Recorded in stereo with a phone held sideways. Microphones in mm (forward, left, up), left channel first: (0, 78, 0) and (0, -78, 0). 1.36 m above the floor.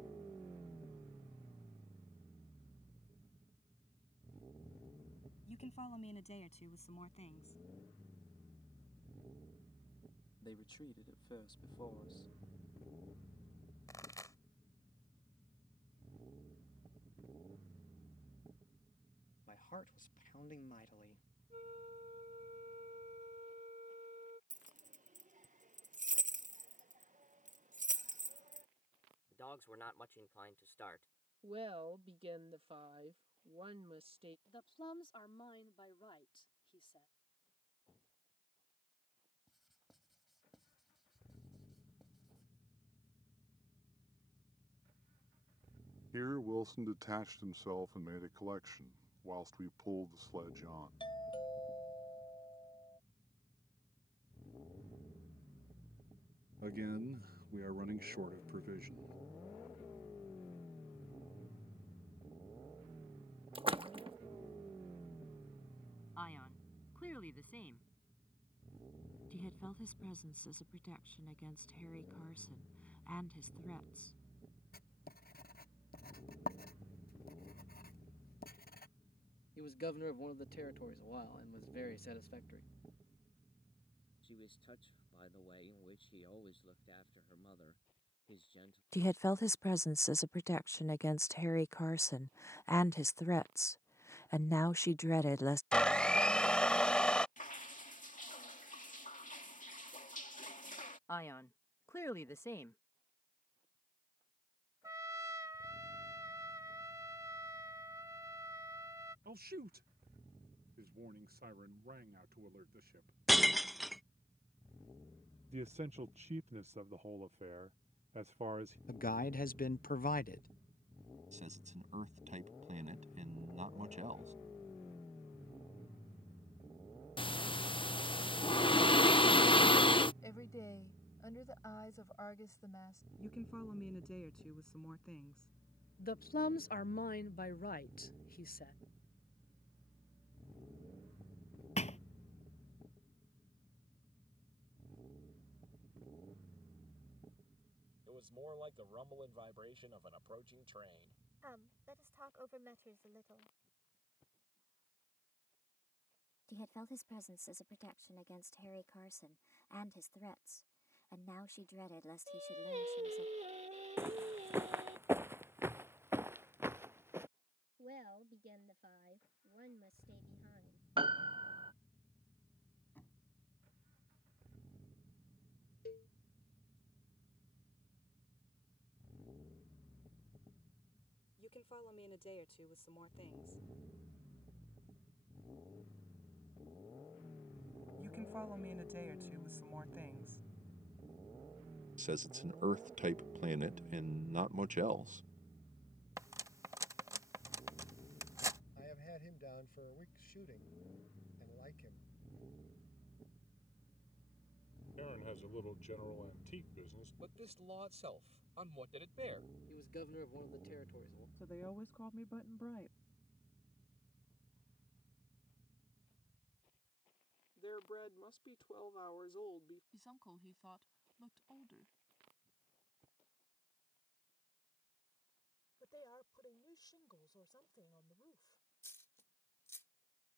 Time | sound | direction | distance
5.5 | a woman speaking | 45° left (ahead or behind) | ?
10.4 | a man speaking | 30° left (ahead or behind) | ?
13.9 | a pop | 20° left (ahead or behind) | ?
19.5 | a man speaking | 60° left (ahead or behind) | ?
21.5 | a flute | 45° right (ahead or behind) | ?
24.5 | keys jangling | 55° right (ahead or behind) | ?
29.3 | a man speaking | 15° left (ahead or behind) | ?
31.4 | a woman speaking | 35° right (ahead or behind) | ?
34.5 | a woman speaking | 35° left (ahead or behind) | ?
39.5 | writing | centre (ahead or behind) | ?
46.1 | a man speaking | 25° right (ahead or behind) | ?
51.0 | a doorbell | 30° left (ahead or behind) | ?
56.6 | a man speaking | 80° right | ?
63.5 | a splash | 35° right (ahead or behind) | ?
66.2 | a man speaking | 10° left (ahead or behind) | ?
69.3 | a woman speaking | 10° left (ahead or behind) | ?
74.7 | writing | 80° left | ?
79.6 | a man speaking | 80° left | ?
84.2 | a man speaking | 35° left (ahead or behind) | ?
88.9 | a woman speaking | 20° left (ahead or behind) | ?
95.7 | a blender | 5° left (ahead or behind) | ?
97.4 | dripping | 55° left (ahead or behind) | ?
101.1 | a man speaking | 15° left (ahead or behind) | ?
104.8 | a trumpet | 20° right (ahead or behind) | ?
109.2 | a man speaking | 80° right | ?
113.3 | breaking glass | centre (ahead or behind) | ?
115.5 | a man speaking | 45° right (ahead or behind) | ?
118.9 | a man speaking | 70° left (ahead or behind) | ?
121.3 | a man speaking | 50° right (ahead or behind) | ?
127.2 | breathing | 35° left (ahead or behind) | ?
130.2 | a woman speaking | 20° left (ahead or behind) | ?
133.2 | a woman speaking | 5° left (ahead or behind) | ?
136.0 | a woman speaking | 75° left (ahead or behind) | ?
141.8 | a thud | 45° left (ahead or behind) | ?
148.1 | a man speaking | 35° right (ahead or behind) | ?
151.4 | a woman speaking | 15° right (ahead or behind) | ?
156.5 | a woman speaking | 20° left (ahead or behind) | ?
162.3 | singing | 50° right (ahead or behind) | ?
164.0 | footsteps | 15° right (ahead or behind) | ?
167.8 | a woman speaking | 80° right | ?
171.0 | a piano | 35° right (ahead or behind) | ?
172.9 | knocking | 10° left (ahead or behind) | ?
175.8 | a cowbell | 80° left | ?
181.4 | a woman speaking | 40° left (ahead or behind) | ?
188.0 | a woman speaking | 15° right (ahead or behind) | ?
192.0 | a man speaking | 55° right (ahead or behind) | ?
196.2 | cutlery clinking | 20° right (ahead or behind) | ?
198.8 | a man speaking | 75° left (ahead or behind) | ?
205.0 | a man speaking | 50° left (ahead or behind) | ?
207.2 | a man speaking | 45° right (ahead or behind) | ?
209.7 | a man speaking | 85° left | ?
211.4 | a woman speaking | 15° left (ahead or behind) | ?
217.6 | a woman speaking | 35° left (ahead or behind) | ?
219.9 | a woman speaking | centre (ahead or behind) | ?
225.8 | a woman speaking | 25° left (ahead or behind) | ?
228.8 | a dropped coin | 15° left (ahead or behind) | ?